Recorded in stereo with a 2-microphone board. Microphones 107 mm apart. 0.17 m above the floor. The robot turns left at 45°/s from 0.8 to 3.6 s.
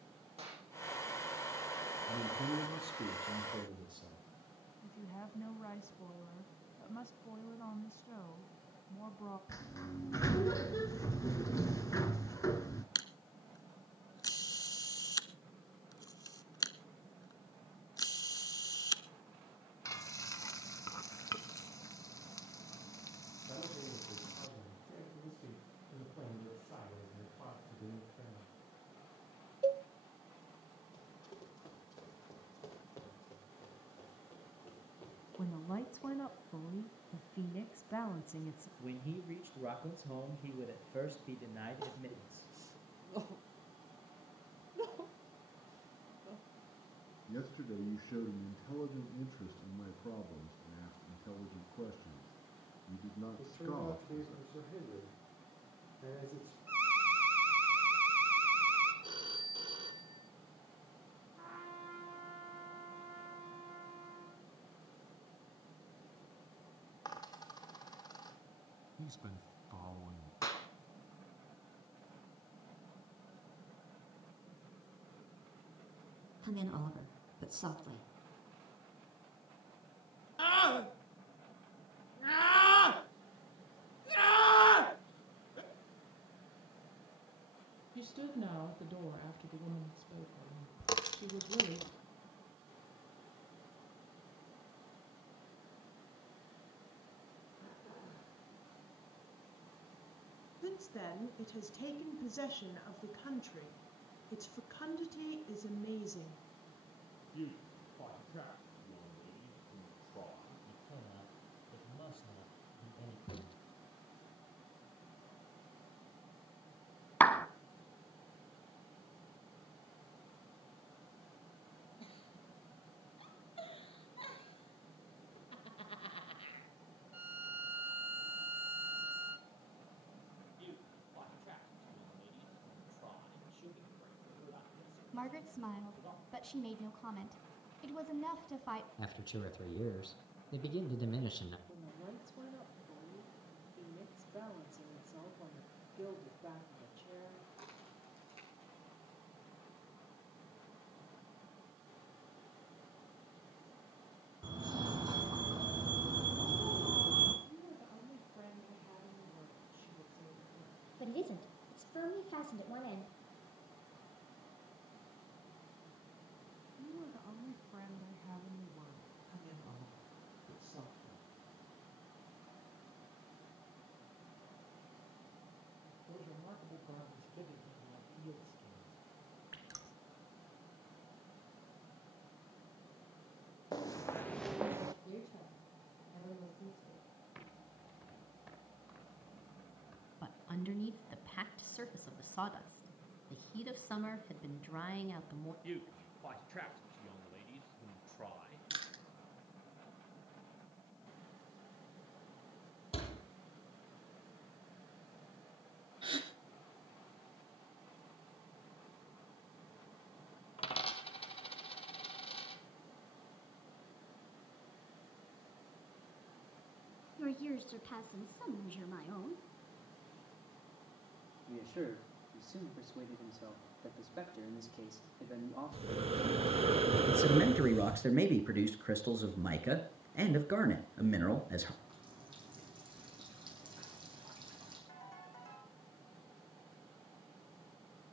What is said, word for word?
The imperative of speech unfolded itself. If you have no rice boiler, but must boil it on the stove, more broth. Simultaneously causing a characteristic as the plane looked sideways in response to the new tremor. When the lights went up fully, the Phoenix balancing its... When he reached Rockland's home, he would at first be denied admittance. No. No. No. Yesterday you showed an intelligent interest in my problems and asked intelligent questions. You did not it scoff. It turned out to be from Sir Henry. And as it's... He's been following. Come in, Oliver, but softly. Ah! Ah! Ah! She stood now at the door after the woman had spoken. She was really... Since then, it has taken possession of the country. Its fecundity is amazing. You caught a trap, young lady, who tried. You cannot, but must not, do anything. Margaret smiled, but she made no comment. It was enough to fight. After two or three years, they begin to diminish in number. When the lights went up fully, the Phoenix balancing itself on the gilded back of a chair. You are the only friend I have in the world, she would say to her. But it isn't. It's firmly fastened at one end. You are the only friend I have in the world. Come in, Oliver, but softly. Those remarkable garments fitted him like eel skins. Dear child, Evan listens too. But underneath the packed surface of the sawdust, the heat of summer had been drying out the more... You can be quite attractive to young ladies when you try. Your years surpass in some measure my own. Reassured, he soon persuaded himself that the spectre in this case had been the offspring. In sedimentary rocks there may be produced crystals of mica and of garnet, a mineral as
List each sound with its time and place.
0.4 s a clap: 80° right, 6.5 m
2.1 s a man speaking: 60° right, 4.5 m; by 4.2 s 130° right, 4.5 m
4.8 s a woman speaking: 25° left (ahead or behind), 1.1 m
9.5 s a sliding door: 30° left (ahead or behind), 1.1 m
12.9 s a camera shutter: 35° left (ahead or behind), 0.6 m
19.9 s frying: 30° left (ahead or behind), 0.8 m
23.5 s a man speaking: 10° left (ahead or behind), 7.5 m
29.6 s a cowbell: 45° right (ahead or behind), 0.7 m
30.9 s running footsteps: 45° left (ahead or behind), 4.5 m; by 36.4 s 10° left (ahead or behind), 6.5 m
35.4 s a woman speaking: 20° left (ahead or behind), 1.3 m
38.8 s a man speaking: 20° right (ahead or behind), 3 m
41.8 s crying: 30° right (ahead or behind), 1.0 m
47.3 s a man speaking: 35° left (ahead or behind), 2 m
53.4 s a man speaking: 20° right (ahead or behind), 9 m
56.7 s an alarm: 20° right (ahead or behind), 1.9 m
59.0 s a phone ringing: 55° right (ahead or behind), 1.6 m
61.4 s a trumpet: 10° right (ahead or behind), 5.5 m
67.0 s a dropped coin: 40° left (ahead or behind), 1.6 m
69.0 s a man speaking: 40° right (ahead or behind), 1.3 m
70.4 s a clap: 35° left (ahead or behind), 1.9 m
76.4 s a woman speaking: 50° right (ahead or behind), 2 m
80.4 s a scream: 50° left (ahead or behind), 2.5 m
88.0 s a woman speaking: 60° right (ahead or behind), 3 m
90.8 s a crack: 45° left (ahead or behind), 1.0 m
97.6 s throat clearing: 35° left (ahead or behind), 9.5 m
100.6 s a woman speaking: 30° left (ahead or behind), 2.5 m
107.3 s a man speaking: 45° left (ahead or behind), 3 m
110.7 s a man speaking: 55° left (ahead or behind), 5.5 m
113.3 s a crack: 55° left (ahead or behind), 0.8 m
117.2 s a clap: 20° left (ahead or behind), 0.9 m
122.0 s a giggle: 65° left (ahead or behind), 2.0 m
127.1 s a violin: 15° right (ahead or behind), 0.6 m
130.6 s a man speaking: 75° right (ahead or behind), 6 m
135.1 s a woman speaking: 5° left (ahead or behind), 1.5 m
139.0 s a man speaking: 45° left (ahead or behind), 1.5 m
141.7 s a woman speaking: 30° right (ahead or behind), 5.5 m
147.5 s a crack: 70° right (ahead or behind), 7.5 m
154.4 s a fire alarm: 40° right (ahead or behind), 3 m
157.4 s a woman speaking: 20° right (ahead or behind), 5.5 m
161.0 s a woman speaking: 50° left (ahead or behind), 3.5 m
166.8 s a woman speaking: 25° right (ahead or behind), 1.3 m
169.3 s a woman speaking: 70° right (ahead or behind), 6 m
176.1 s a man speaking: 65° right (ahead or behind), 4.5 m
179.5 s dripping: 35° right (ahead or behind), 2 m
183.7 s footsteps: 40° left (ahead or behind), 1.7 m; by 184.9 s 35° right (ahead or behind), 1.0 m
185.0 s a woman speaking: 35° left (ahead or behind), 8.5 m
187.3 s typing on a keyboard: 10° right (ahead or behind), 4 m
190.2 s a woman speaking: 15° left (ahead or behind), 1.4 m
195.6 s a man speaking: 10° left (ahead or behind), 2.5 m
198.7 s chewing: 60° right (ahead or behind), 1.6 m
202.9 s a door slam: 65° left (ahead or behind), 3.5 m
206.0 s a gasp: 55° right (ahead or behind), 2.5 m
210.6 s a dropped coin: 70° left (ahead or behind), 1.6 m
217.2 s a woman speaking: 15° left (ahead or behind), 1.6 m
221.5 s a man speaking: 35° right (ahead or behind), 7 m
225.7 s breathing: 75° right (ahead or behind), 0.5 m
227.1 s a man speaking: 25° right (ahead or behind), 2 m
231.8 s a running tap: 55° right (ahead or behind), 5.5 m
234.9 s a ringtone: 35° left (ahead or behind), 7 m